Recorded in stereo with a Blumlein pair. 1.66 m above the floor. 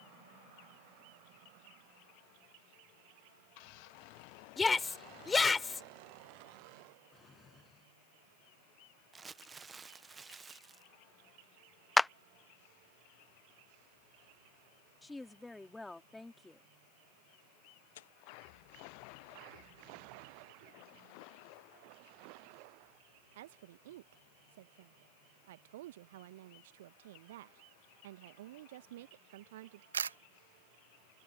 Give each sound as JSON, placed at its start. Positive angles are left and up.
{"t": 4.6, "sound": "a shout", "azimuth_deg": 15}
{"t": 7.1, "sound": "a drawer", "azimuth_deg": 25}
{"t": 9.1, "sound": "crumpling", "azimuth_deg": -15}
{"t": 12.0, "sound": "a clap", "azimuth_deg": 5}
{"t": 15.0, "sound": "a woman speaking", "azimuth_deg": 5}
{"t": 17.9, "sound": "tearing paper", "azimuth_deg": 55}
{"t": 23.4, "sound": "a woman speaking", "azimuth_deg": -55}
{"t": 29.9, "sound": "a camera shutter", "azimuth_deg": -70}